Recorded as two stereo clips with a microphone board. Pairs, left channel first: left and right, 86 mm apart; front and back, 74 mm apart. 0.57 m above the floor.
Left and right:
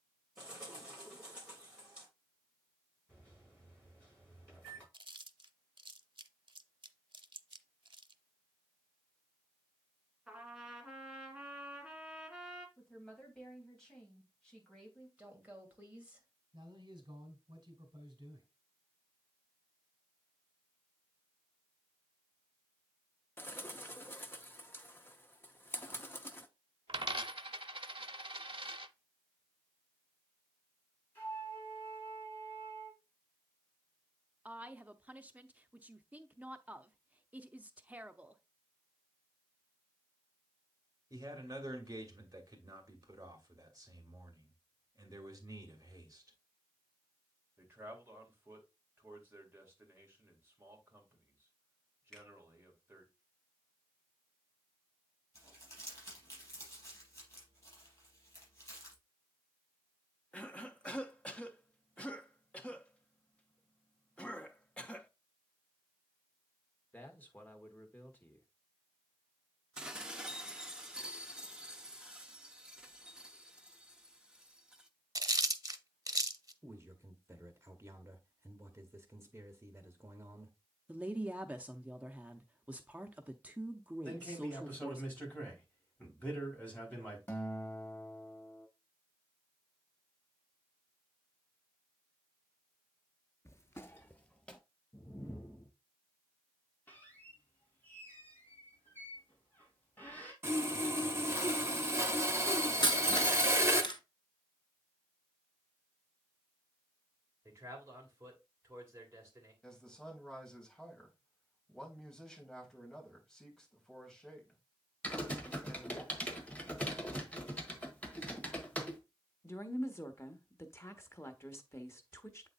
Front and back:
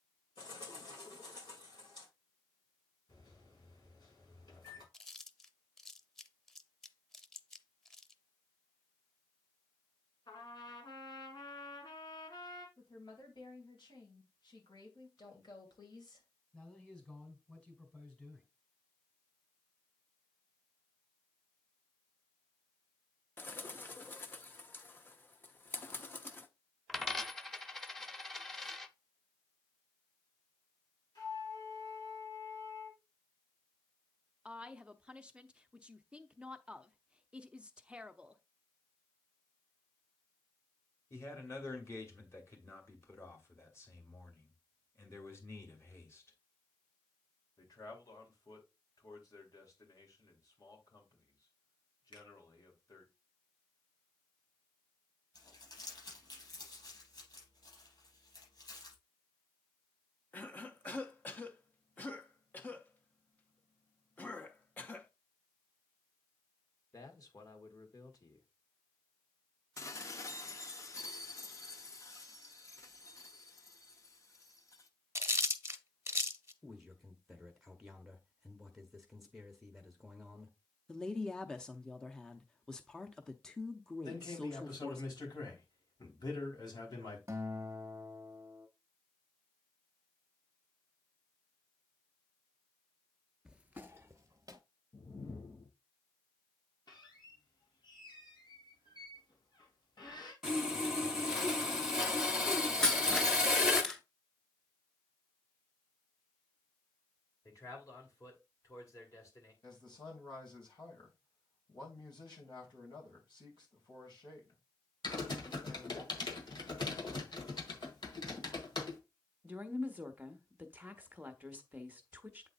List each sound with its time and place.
0.4 s a bird: 15° right, 3 m
3.1 s a microwave: 15° left, 5 m
4.9 s chewing: 85° right, 0.6 m
10.3 s a trumpet: 10° right, 1.4 m
12.8 s a woman speaking: 10° left, 3.5 m
15.2 s a woman speaking: 20° right, 2.5 m
16.5 s a man speaking: 75° right, 2.5 m
23.4 s a bird: 45° left, 0.7 m
26.9 s a dropped coin: 85° right, 0.6 m
31.1 s a flute: 25° left, 2.5 m
34.5 s a woman speaking: 130° right, 0.6 m
41.1 s a man speaking: 50° right, 2.5 m
47.6 s a man speaking: 30° right, 2.5 m
52.1 s a finger snap: 10° left, 3 m
55.4 s crumpling: 30° left, 5 m
60.3 s a cough: 35° left, 0.8 m
66.9 s a man speaking: 25° left, 1.4 m
69.8 s dishes clattering: 15° right, 0.7 m
75.2 s chewing: 130° right, 0.7 m
76.6 s a man speaking: 95° right, 1.0 m
80.9 s a woman speaking: 60° right, 0.7 m
84.0 s a man speaking: 20° left, 4 m
87.3 s a guitar: 145° left, 1.0 m
93.5 s footsteps: 105° left, 0.6 m; by 94.6 s 165° left, 0.9 m
94.9 s a whoosh: 30° left, 6 m
96.9 s a squeak: 20° left, 2 m
100.4 s sawing: 105° right, 1.0 m
102.8 s breaking glass: 80° left, 1.0 m
107.5 s a man speaking: 40° right, 3 m
109.6 s a man speaking: 5° left, 3 m
115.0 s typing on a keyboard: 15° left, 1.4 m
119.4 s a woman speaking: 125° left, 0.9 m